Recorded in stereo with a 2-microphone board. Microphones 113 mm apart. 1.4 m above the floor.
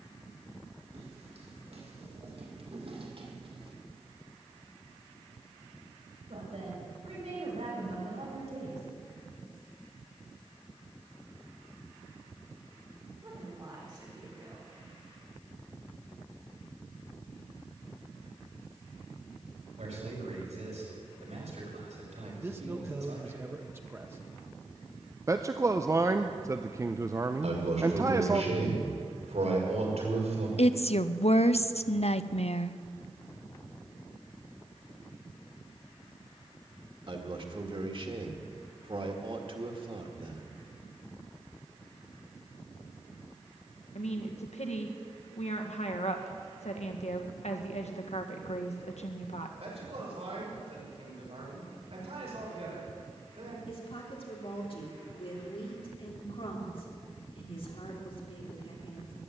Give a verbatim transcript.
This no code was ever expressed. Fetch a clothesline, said the king to his army, and tie us all. For I ought to have thought. It's your worst nightmare. I blush for very shame, for I ought to have thought of that. I mean, it's a pity we aren't higher up, said Anteo, as the edge of the carpet grazed a chimney pot. Fetch a clothesline, said the king to his army, and tie us all together. His pockets were bulging with wheat and crumbs, and his heart was big with apprehension.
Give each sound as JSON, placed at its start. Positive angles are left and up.
{"t": 0.9, "sound": "footsteps", "side_deg": -65, "distance_m": 3.0}
{"t": 6.3, "sound": "a woman speaking", "side_deg": -70, "distance_m": 6.0}
{"t": 13.2, "sound": "a woman speaking", "side_deg": -35, "distance_m": 4.5}
{"t": 19.8, "sound": "a man speaking", "side_deg": -85, "distance_m": 5.5}
{"t": 22.4, "sound": "a man speaking", "side_deg": -20, "distance_m": 0.9}
{"t": 25.3, "sound": "a man speaking", "side_deg": -30, "distance_m": 0.5}
{"t": 27.4, "sound": "a man speaking", "side_deg": -85, "distance_m": 5.5}
{"t": 30.6, "sound": "a woman speaking", "side_deg": 65, "distance_m": 0.6}
{"t": 37.1, "sound": "a man speaking", "side_deg": -50, "distance_m": 1.8}
{"t": 44.0, "sound": "a woman speaking", "side_deg": 75, "distance_m": 1.7}
{"t": 49.6, "sound": "a man speaking", "side_deg": -60, "distance_m": 5.5}
{"t": 53.7, "sound": "a woman speaking", "side_deg": 55, "distance_m": 3.5}